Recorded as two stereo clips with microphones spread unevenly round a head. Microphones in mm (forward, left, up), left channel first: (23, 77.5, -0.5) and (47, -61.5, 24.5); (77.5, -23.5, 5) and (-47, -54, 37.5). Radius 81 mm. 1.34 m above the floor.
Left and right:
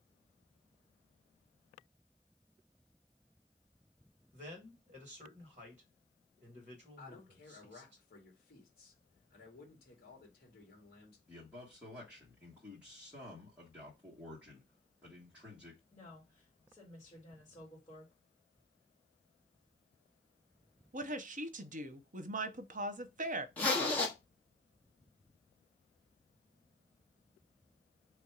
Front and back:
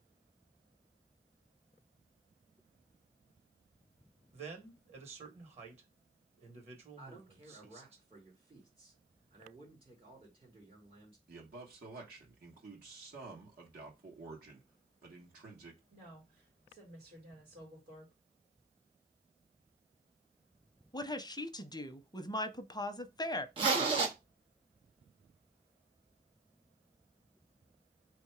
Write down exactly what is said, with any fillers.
Then, at a certain height, individual I don't care a rap for your feasts, and I wouldn't take all the tender young lambs. The above selection includes some of doubtful origin, but intrinsic. No, said Mister Dennis Oglethorpe. What has she to do with my papa's affair?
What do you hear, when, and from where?
4.3 s a man speaking: 130° right, 1.5 m
7.0 s a man speaking: 135° left, 2.0 m
11.3 s a man speaking: 165° right, 1.5 m
15.9 s a woman speaking: 165° left, 2.5 m
20.9 s a woman speaking: 45° right, 0.6 m
23.6 s a zipper: 175° right, 0.9 m